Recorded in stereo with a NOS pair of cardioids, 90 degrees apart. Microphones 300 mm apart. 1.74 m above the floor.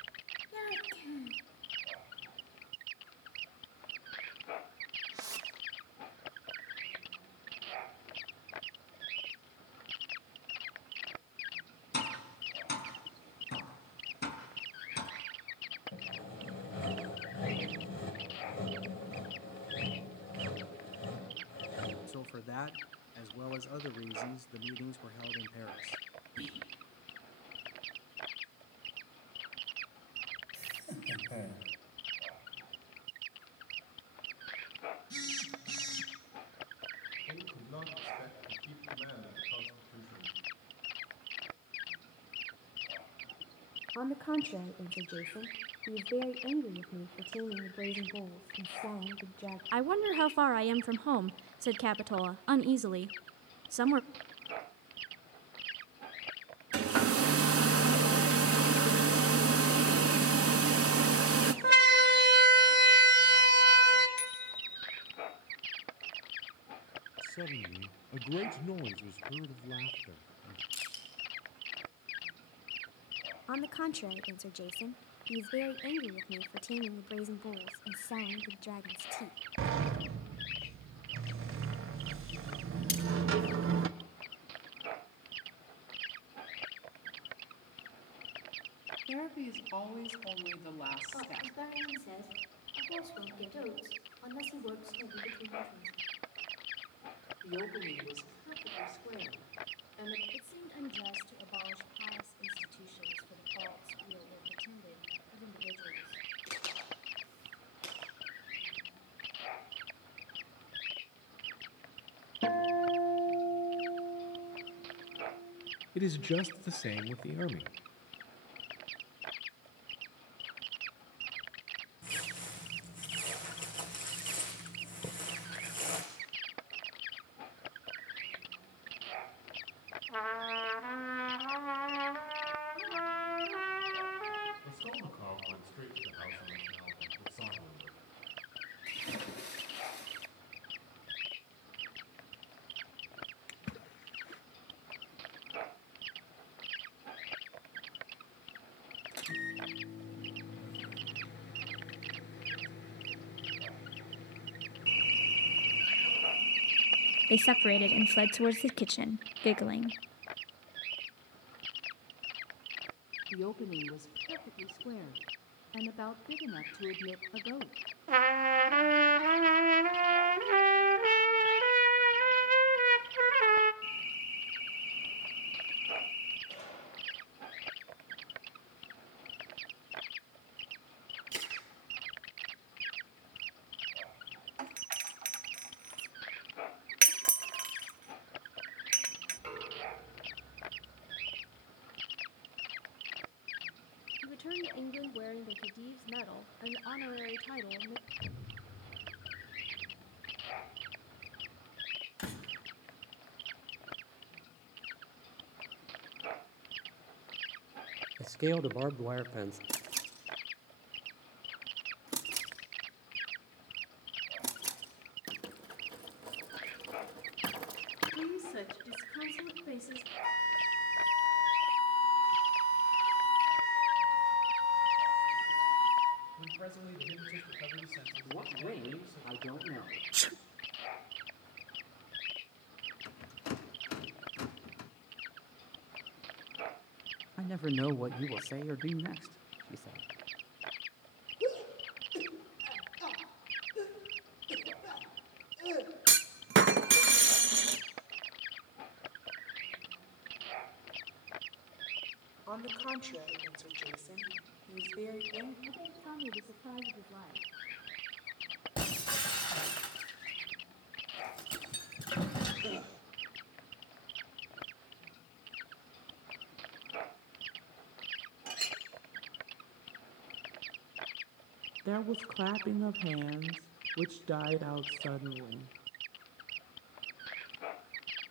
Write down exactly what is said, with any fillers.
So for that, as well as other reasons, the meetings were held in Paris. King could not expect to keep command of the Constitution. On the contrary, answered Jason, he was very angry with me for taming the brazen bulls and slaying the jaguars. I wonder how far I am from home, said Capitola, uneasily. Somewhere... Suddenly, a great noise was heard of laughter. On the contrary, answered Jason, he was very angry with me for taming the brazen bulls and selling the dragon's teeth. Therapy is always only the last step. But as Barrington says, a horse won't get oats unless he works steady between the twins. The opening was perfectly square, and it, it seemed unjust to abolish pious institutions for the faults real or pretended of individuals. It is just the same with the army. They separated and fled towards the kitchen, giggling. The opening was perfectly square and about big enough to admit a goat. Returned to England wearing the Khedive's medal and the honorary title. I scaled a barbed wire fence. These such disconsolate faces. Presently, the hypnotist recovered his senses. What rings? I don't know. I never know what you will say or do next, she said. On the contrary, answered Jason, he was very angry. I can't tell me the surprise of his life. There was clapping of hands, which died out suddenly.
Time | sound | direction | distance
0.5 | a child speaking | 40° left | 2.5 m
5.1 | a whoosh | 10° right | 1.9 m
11.9 | tapping | 35° left | 4.5 m
15.9 | sawing | 45° left | 9.5 m
22.1 | a man speaking | 45° left | 1.2 m
26.4 | whispering | 45° left | 10 m
30.5 | laughter | 20° left | 8.5 m
35.1 | a phone buzzing | 15° left | 4 m
37.3 | a man speaking | 50° left | 9 m
44.0 | a woman speaking | 5° left | 1.4 m
49.7 | a woman speaking | 50° right | 0.7 m
56.7 | a hair dryer | 50° right | 1.3 m
61.6 | a siren | 35° right | 2 m
64.2 | a bicycle bell | 5° left | 4.5 m
67.2 | a man speaking | 30° left | 0.9 m
70.7 | crushing | 70° left | 6.5 m
73.5 | a woman speaking | 55° left | 0.6 m
79.6 | a sliding door | 45° right | 1.2 m
82.9 | cutlery clinking | 65° left | 2.5 m
89.1 | a woman speaking | 25° left | 4 m
91.1 | a woman speaking | 60° left | 6.5 m
97.4 | a woman speaking | 40° left | 6 m
100.3 | a woman speaking | 35° left | 3.5 m
106.5 | a crack | 50° left | 9 m
112.4 | a guitar | 30° left | 3 m
116.0 | a man speaking | 35° left | 1.6 m
122.0 | footsteps | 25° left | 7 m
125.0 | a thud | 20° left | 3.5 m
130.1 | a trumpet | 5° left | 3 m
134.6 | a man speaking | 50° left | 8.5 m
138.9 | a splash | 35° left | 3 m
143.5 | a splash | 40° left | 0.6 m
149.1 | a microwave | 35° left | 1.4 m
154.9 | an alarm | 10° left | 2.5 m
157.3 | a woman speaking | 35° left | 0.6 m
163.3 | a woman speaking | 50° left | 0.9 m
168.1 | a trumpet | 30° right | 0.6 m
173.8 | an alarm | 40° left | 3.5 m
176.5 | a gunshot | 25° left | 8.5 m
181.3 | crushing | 25° left | 7 m
184.6 | a doorbell | 30° right | 0.5 m
189.4 | knocking | 20° right | 5 m
194.2 | a woman speaking | 40° left | 1.6 m
198.1 | an explosion | 30° left | 7.5 m
202.2 | a door slam | 45° left | 3 m
208.2 | a man speaking | 10° right | 1.2 m
209.7 | a camera shutter | 10° right | 3 m
215.3 | writing | 15° right | 3.5 m
218.2 | a woman speaking | 40° left | 5 m
220.2 | a flute | 40° left | 2 m
226.4 | a man speaking | 35° left | 9 m
228.2 | a man speaking | 25° left | 4 m
230.1 | a sneeze | 70° right | 0.6 m
233.1 | a rattle | 60° left | 0.9 m
237.4 | a man speaking | straight ahead | 1.3 m
241.4 | a shout | 25° left | 7 m
246.1 | a clunk | 40° right | 0.6 m
252.5 | a woman speaking | straight ahead | 6.5 m
255.7 | a woman speaking | 10° right | 3 m
258.8 | breaking glass | 15° left | 5.5 m
262.6 | a gasp | 15° right | 3 m
268.5 | a clink | 30° right | 2 m
271.9 | a woman speaking | 50° right | 0.8 m